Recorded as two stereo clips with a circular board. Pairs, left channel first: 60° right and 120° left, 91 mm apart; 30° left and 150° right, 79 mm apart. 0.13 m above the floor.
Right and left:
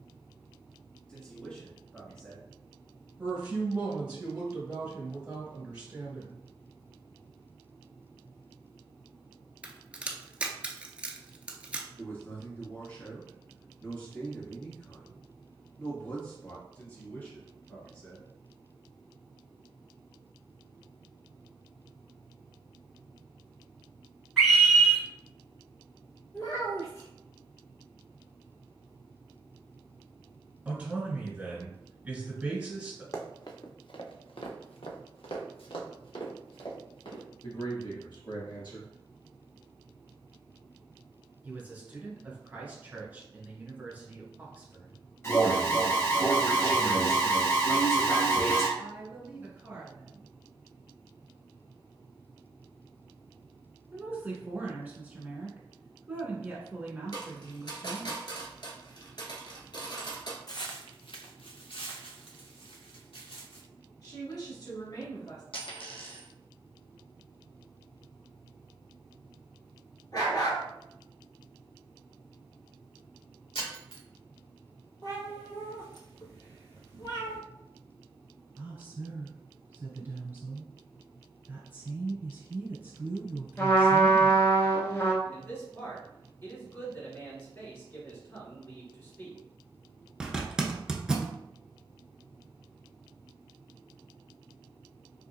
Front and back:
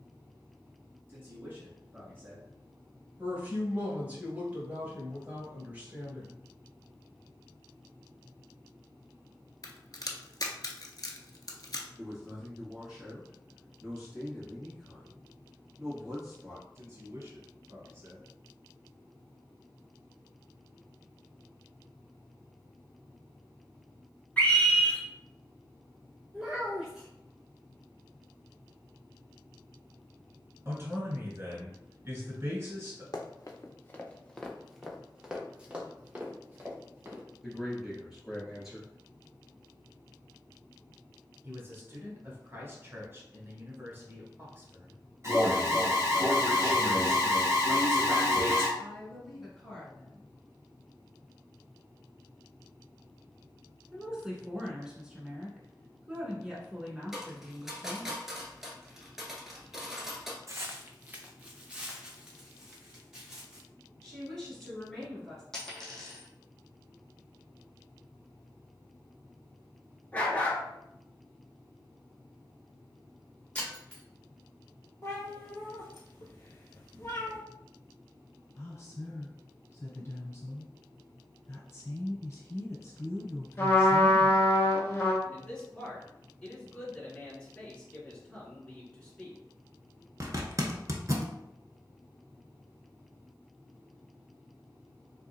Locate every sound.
1.1 s a man speaking: 125° right, 1.2 m
3.2 s a woman speaking: 175° left, 1.3 m
9.6 s a crack: 50° left, 0.6 m
12.0 s a man speaking: 75° right, 1.8 m
16.8 s a man speaking: 120° right, 1.8 m
24.4 s a scream: 35° left, 1.6 m
26.3 s a child speaking: 75° right, 1.0 m
30.6 s a man speaking: 175° right, 1.8 m
33.1 s running footsteps: 5° right, 0.8 m; by 37.2 s 85° right, 2 m
37.4 s a man speaking: 60° right, 1.9 m
41.4 s a man speaking: straight behind, 1.3 m
45.2 s an alarm: 105° right, 1.6 m
48.8 s a woman speaking: 115° left, 1.4 m
53.9 s a woman speaking: 150° left, 1.2 m
57.1 s a dropped coin: 65° right, 1.1 m
60.5 s footsteps: 100° right, 0.5 m; by 63.6 s 65° right, 2.5 m
64.0 s a woman speaking: 50° right, 1.6 m
65.5 s a dropped coin: 55° right, 1.4 m
70.1 s a dog barking: 35° right, 0.8 m
73.5 s breaking glass: 45° right, 1.9 m
75.0 s a cat meowing: 20° right, 1.2 m
78.6 s a woman speaking: 65° left, 1.6 m
83.6 s a trumpet: 15° right, 0.7 m
85.2 s a man speaking: 30° right, 1.8 m
90.2 s a zipper: 160° right, 0.6 m